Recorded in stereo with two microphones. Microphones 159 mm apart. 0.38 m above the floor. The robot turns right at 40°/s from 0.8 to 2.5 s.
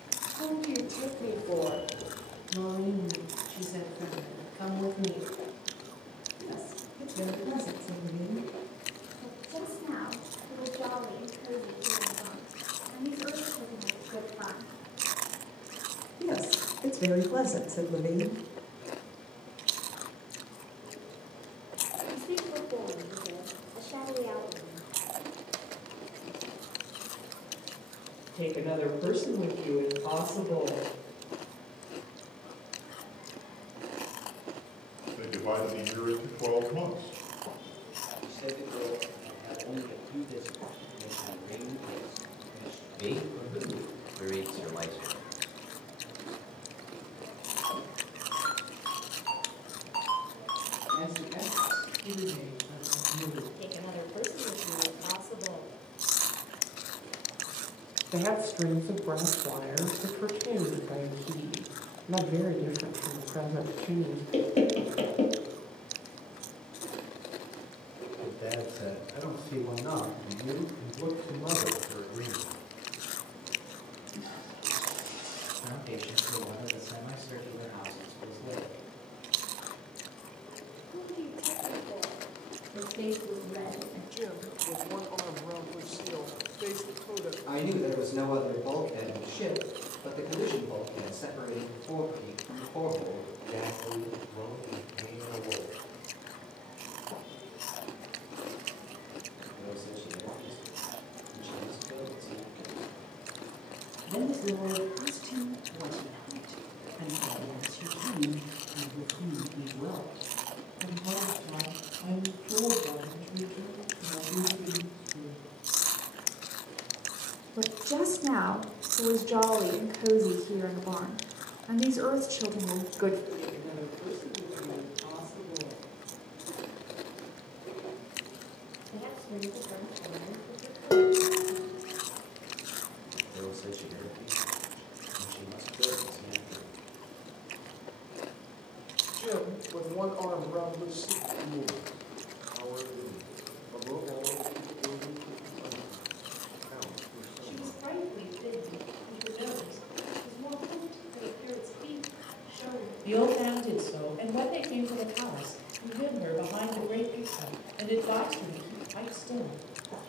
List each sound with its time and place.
0.3 s a woman speaking: 35° left, 4 m; by 1.9 s 80° left, 4 m
2.5 s a woman speaking: 60° left (ahead or behind), 4 m
6.4 s a woman speaking: 65° right (ahead or behind), 2 m
9.2 s a woman speaking: 15° right (ahead or behind), 3 m
16.2 s a woman speaking: 15° left (ahead or behind), 1.3 m
22.1 s a woman speaking: 20° right (ahead or behind), 1.3 m
28.3 s a woman speaking: 30° left (ahead or behind), 1.8 m
35.2 s a man speaking: 60° left (ahead or behind), 2 m
38.2 s a man speaking: 40° right (ahead or behind), 3 m
43.0 s a man speaking: 5° left (ahead or behind), 2 m
47.6 s a ringtone: 20° left (ahead or behind), 2.5 m
51.0 s a woman speaking: 30° right (ahead or behind), 3.5 m
53.6 s a woman speaking: 40° left (ahead or behind), 1.0 m
58.1 s a woman speaking: 15° right (ahead or behind), 1.2 m
64.3 s knocking: 45° left (ahead or behind), 1.6 m
68.2 s a man speaking: 30° left (ahead or behind), 2.5 m
74.1 s a toilet flushing: 70° left (ahead or behind), 2 m
75.6 s a man speaking: 45° right (ahead or behind), 3.5 m
80.9 s a woman speaking: 50° left (ahead or behind), 3.5 m
82.7 s a woman speaking: 15° left (ahead or behind), 2.5 m
84.1 s a woman speaking: centre (ahead or behind), 0.8 m
87.5 s a man speaking: 20° left (ahead or behind), 2.5 m
93.5 s a man speaking: 30° left (ahead or behind), 2.5 m
99.4 s a man speaking: 55° left (ahead or behind), 2.5 m
104.1 s a woman speaking: 20° right (ahead or behind), 3.5 m
110.8 s a woman speaking: 55° right (ahead or behind), 4 m
117.6 s a woman speaking: 20° right (ahead or behind), 0.8 m
123.3 s a woman speaking: 45° right (ahead or behind), 3 m
128.9 s a woman speaking: 45° left (ahead or behind), 1.8 m
130.9 s dishes clattering: 20° left (ahead or behind), 0.6 m
133.1 s a man speaking: 15° right (ahead or behind), 1.6 m
139.2 s a woman speaking: 5° left (ahead or behind), 1.6 m
141.2 s a man speaking: 30° right (ahead or behind), 0.9 m
147.4 s a woman speaking: 45° left (ahead or behind), 2.5 m
153.1 s a woman speaking: 60° left (ahead or behind), 1.6 m